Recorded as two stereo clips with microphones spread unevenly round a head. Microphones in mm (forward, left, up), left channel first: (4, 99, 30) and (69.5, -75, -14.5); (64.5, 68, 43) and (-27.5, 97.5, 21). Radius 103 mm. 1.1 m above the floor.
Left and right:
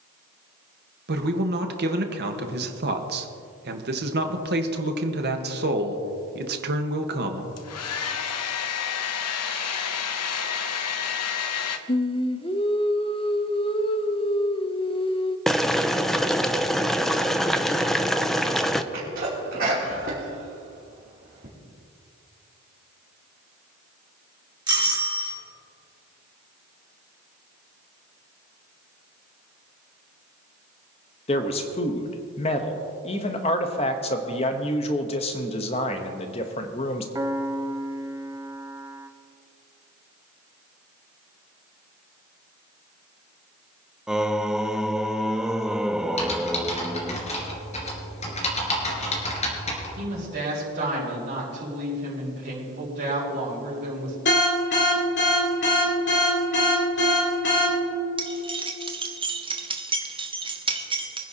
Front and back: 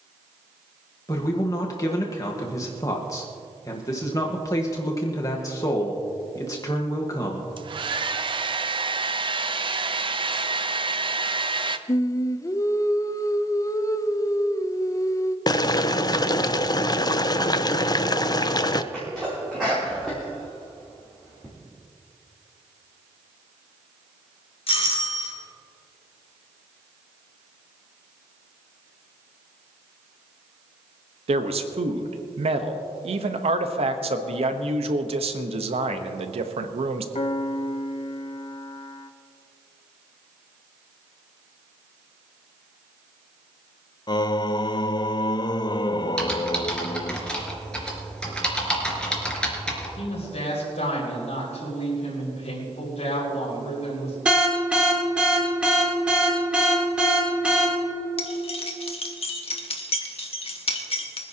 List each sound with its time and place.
1.1 s a man speaking: 85° right, 1.3 m
7.6 s a hair dryer: 130° left, 0.7 m
11.9 s singing: 45° left, 0.7 m
15.5 s boiling: 5° right, 0.6 m
18.9 s a sneeze: 115° right, 3 m
24.7 s a doorbell: 5° right, 3.5 m
31.3 s a man speaking: 175° left, 1.0 m
37.1 s a piano: 5° right, 1.0 m
44.1 s singing: 20° left, 0.5 m
46.2 s typing on a keyboard: 60° left, 3.5 m
50.0 s a woman speaking: 40° right, 5.5 m
54.2 s an alarm: 85° left, 4.5 m
58.2 s keys jangling: 5° right, 1.4 m